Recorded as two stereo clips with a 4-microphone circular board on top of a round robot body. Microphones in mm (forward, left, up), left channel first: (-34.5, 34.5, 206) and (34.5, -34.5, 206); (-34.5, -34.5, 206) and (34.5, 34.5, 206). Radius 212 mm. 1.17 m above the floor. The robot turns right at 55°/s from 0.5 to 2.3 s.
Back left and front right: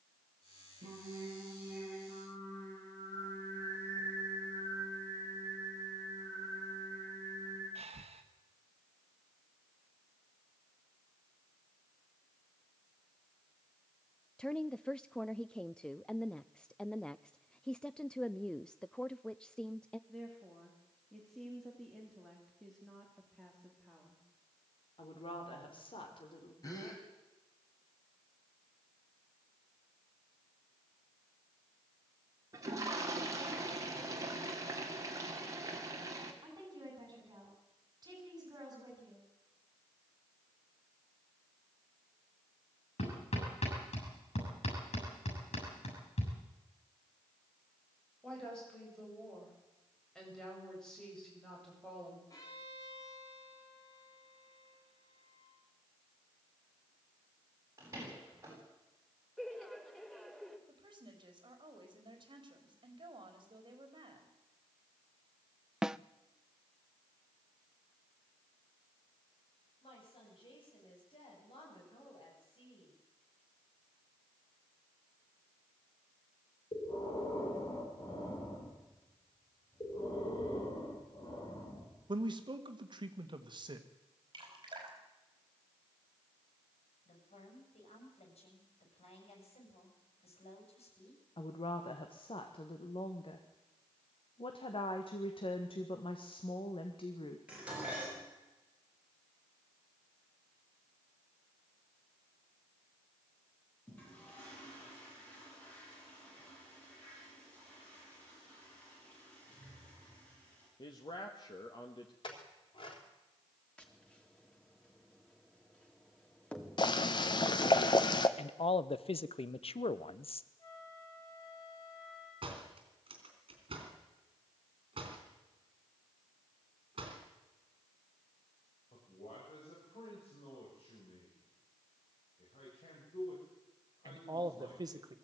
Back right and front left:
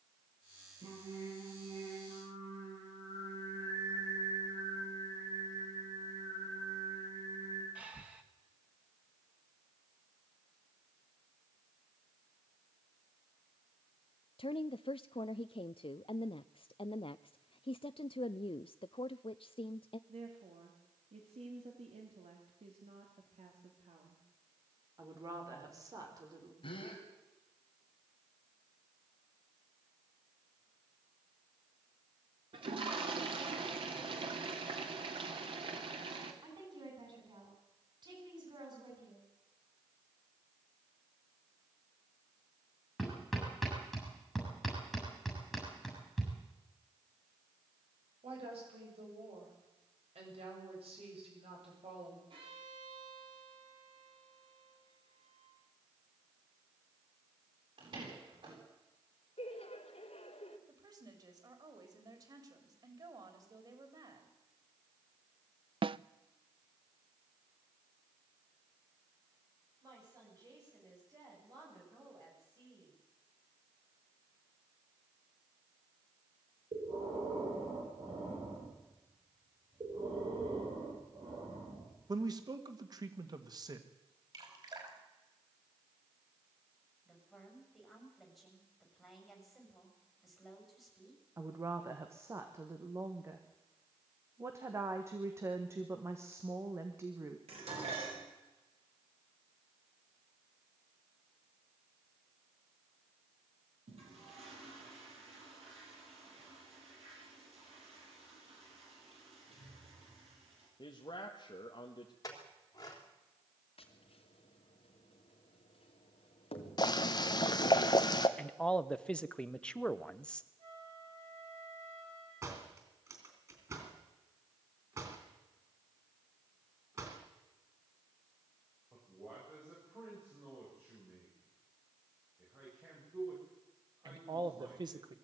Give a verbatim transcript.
Turning the first corner he came to, and the next, and the next, he stepped into a mews, the court of which seemed... Therefore, it seems that the intellect is not of passive power. I would rather have sat a little... I think you had better go. Take these girls with you. Why dost cleave the war, and downward cease ye not to foam? The personages are always in their tantrums, and go on as though they were mad. My son Jason is dead, long ago at sea. When we spoke of the treatment of the sick, the firm, the unflinching, the plain and simple, the slow to speak. I would rather have sat a little longer. What had I to return to but my small empty room? His rapture undid... And all of the physically mature ones But what does a prince know to me? If I can't do it, and all of the physically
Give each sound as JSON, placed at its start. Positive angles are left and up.
{"t": 0.8, "sound": "singing", "azimuth_deg": -15, "distance_m": 9.0}
{"t": 7.8, "sound": "breathing", "azimuth_deg": -35, "distance_m": 1.3}
{"t": 14.4, "sound": "a woman speaking", "azimuth_deg": -145, "distance_m": 0.6}
{"t": 20.1, "sound": "a woman speaking", "azimuth_deg": 45, "distance_m": 3.0}
{"t": 25.0, "sound": "a woman speaking", "azimuth_deg": 100, "distance_m": 4.5}
{"t": 26.6, "sound": "a gasp", "azimuth_deg": -170, "distance_m": 2.5}
{"t": 32.5, "sound": "a toilet flushing", "azimuth_deg": 15, "distance_m": 2.0}
{"t": 36.4, "sound": "a woman speaking", "azimuth_deg": 5, "distance_m": 8.5}
{"t": 43.0, "sound": "hammering", "azimuth_deg": 135, "distance_m": 7.0}
{"t": 48.2, "sound": "a woman speaking", "azimuth_deg": 50, "distance_m": 8.0}
{"t": 52.3, "sound": "a violin", "azimuth_deg": 80, "distance_m": 5.5}
{"t": 57.8, "sound": "a door slam", "azimuth_deg": 15, "distance_m": 9.0}
{"t": 59.4, "sound": "laughter", "azimuth_deg": -140, "distance_m": 3.0}
{"t": 60.7, "sound": "a woman speaking", "azimuth_deg": -5, "distance_m": 4.0}
{"t": 65.8, "sound": "a snare drum", "azimuth_deg": 40, "distance_m": 0.7}
{"t": 69.8, "sound": "a woman speaking", "azimuth_deg": 100, "distance_m": 9.0}
{"t": 76.7, "sound": "breathing", "azimuth_deg": 80, "distance_m": 5.5}
{"t": 82.1, "sound": "a man speaking", "azimuth_deg": -5, "distance_m": 1.9}
{"t": 84.3, "sound": "dripping", "azimuth_deg": 0, "distance_m": 5.0}
{"t": 87.0, "sound": "a woman speaking", "azimuth_deg": 130, "distance_m": 7.0}
{"t": 91.4, "sound": "a woman speaking", "azimuth_deg": 105, "distance_m": 1.8}
{"t": 97.5, "sound": "dishes clattering", "azimuth_deg": 35, "distance_m": 5.5}
{"t": 103.9, "sound": "a toilet flushing", "azimuth_deg": 60, "distance_m": 6.5}
{"t": 110.8, "sound": "a man speaking", "azimuth_deg": 180, "distance_m": 1.5}
{"t": 112.2, "sound": "a clink", "azimuth_deg": 170, "distance_m": 3.5}
{"t": 113.8, "sound": "tapping", "azimuth_deg": -145, "distance_m": 3.0}
{"t": 116.8, "sound": "boiling", "azimuth_deg": 180, "distance_m": 0.9}
{"t": 118.4, "sound": "a man speaking", "azimuth_deg": 145, "distance_m": 1.0}
{"t": 120.6, "sound": "a flute", "azimuth_deg": 85, "distance_m": 9.0}
{"t": 122.4, "sound": "a door slam", "azimuth_deg": -15, "distance_m": 3.5}
{"t": 128.9, "sound": "a man speaking", "azimuth_deg": 115, "distance_m": 7.0}
{"t": 134.1, "sound": "a man speaking", "azimuth_deg": 5, "distance_m": 1.8}